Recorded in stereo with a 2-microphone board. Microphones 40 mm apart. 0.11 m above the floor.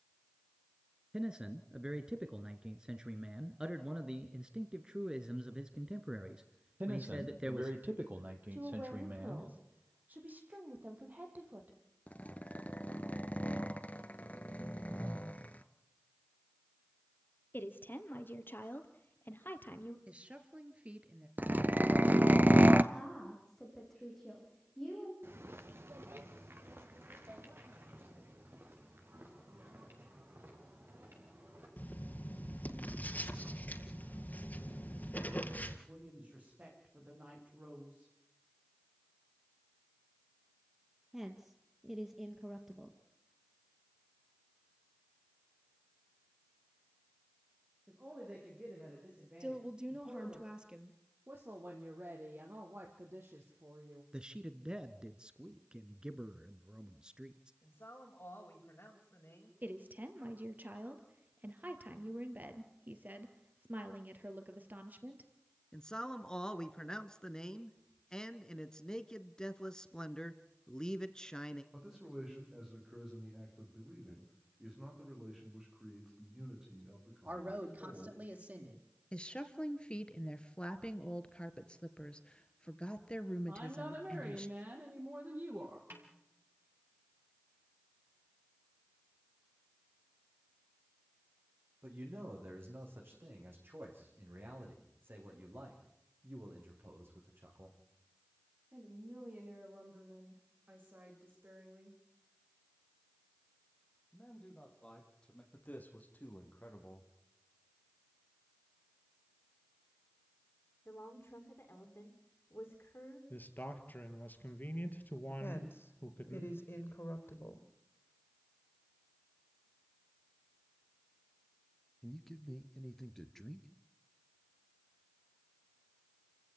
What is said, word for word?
Tennyson, a very typical nineteenth century man, uttered one of the instinctive truisms of his contemporaries. When he said Tennyson, that a there was very typical nineteenth To a row century of man, pearls should be strung with them from head to foot. It is ten, my dear child, and high time you. His shuffling feet in their Ah, said Petruchio, you. William's respect for the Ninth Rose. Hence, it is incorruptible. If only they could get him at a disadvantage. Still, it will do no harm to ask him. Whistle when you're ready, and I'll wipe the dishes for you. The sheeted dead did squeak and gibber in the Roman streets. In solemn awe we pronounce the name. It is ten, my dear child, and high time you were in bed, he said, smiling at her look of astonishment. In solemn awe we pronounce the name, and in its naked, deathless splendor, leave it shining. But this relation, as it occurs in the act of believing, is not the relation which creates the unity of the Our road constantly ascended. His shuffling feet in their flapping old carpet slippers forgot their rheumatism. I'm not a married his... man any more than you are. But you know there is no such thing as choice in reality. Say what you like, you will interpose with a chuckle. And a millionaire lumberman, I sighed despairingly. Men do not like to make... But this was too incredible. The long trunk of the elephant was curved. This doctrine was convenient to one Hence, who could... It is incorruptible. Can you give me anything to drink?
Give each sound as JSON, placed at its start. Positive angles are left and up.
{"t": 1.1, "sound": "a man speaking", "side_deg": -20, "distance_m": 1.4}
{"t": 6.8, "sound": "a man speaking", "side_deg": -45, "distance_m": 3.0}
{"t": 8.5, "sound": "a woman speaking", "side_deg": -45, "distance_m": 5.0}
{"t": 12.1, "sound": "a zipper", "side_deg": 40, "distance_m": 1.2}
{"t": 17.5, "sound": "a woman speaking", "side_deg": 60, "distance_m": 2.5}
{"t": 20.1, "sound": "a woman speaking", "side_deg": -35, "distance_m": 2.0}
{"t": 21.4, "sound": "a zipper", "side_deg": -50, "distance_m": 0.9}
{"t": 22.9, "sound": "a woman speaking", "side_deg": 5, "distance_m": 7.0}
{"t": 25.2, "sound": "footsteps", "side_deg": -75, "distance_m": 1.8}
{"t": 31.8, "sound": "writing", "side_deg": 45, "distance_m": 2.5}
{"t": 35.9, "sound": "a woman speaking", "side_deg": -40, "distance_m": 9.0}
{"t": 41.1, "sound": "a woman speaking", "side_deg": -10, "distance_m": 2.0}
{"t": 47.9, "sound": "a man speaking", "side_deg": -35, "distance_m": 6.5}
{"t": 49.4, "sound": "a woman speaking", "side_deg": -25, "distance_m": 3.0}
{"t": 51.3, "sound": "a woman speaking", "side_deg": -70, "distance_m": 3.5}
{"t": 54.1, "sound": "a man speaking", "side_deg": -20, "distance_m": 1.2}
{"t": 57.6, "sound": "a man speaking", "side_deg": 70, "distance_m": 8.5}
{"t": 59.6, "sound": "a woman speaking", "side_deg": -50, "distance_m": 2.5}
{"t": 65.7, "sound": "a man speaking", "side_deg": 20, "distance_m": 1.3}
{"t": 71.7, "sound": "a man speaking", "side_deg": -15, "distance_m": 9.0}
{"t": 77.2, "sound": "a man speaking", "side_deg": -45, "distance_m": 4.5}
{"t": 79.1, "sound": "a woman speaking", "side_deg": 25, "distance_m": 1.9}
{"t": 83.5, "sound": "a woman speaking", "side_deg": -55, "distance_m": 4.5}
{"t": 85.9, "sound": "a snare drum", "side_deg": -85, "distance_m": 6.5}
{"t": 91.8, "sound": "a man speaking", "side_deg": -70, "distance_m": 7.5}
{"t": 98.7, "sound": "a woman speaking", "side_deg": -55, "distance_m": 9.0}
{"t": 104.1, "sound": "a man speaking", "side_deg": 25, "distance_m": 5.5}
{"t": 105.5, "sound": "a man speaking", "side_deg": 45, "distance_m": 4.5}
{"t": 110.8, "sound": "a woman speaking", "side_deg": 80, "distance_m": 8.0}
{"t": 113.3, "sound": "a man speaking", "side_deg": 50, "distance_m": 3.0}
{"t": 115.4, "sound": "a woman speaking", "side_deg": 75, "distance_m": 4.5}
{"t": 122.0, "sound": "a man speaking", "side_deg": 10, "distance_m": 1.8}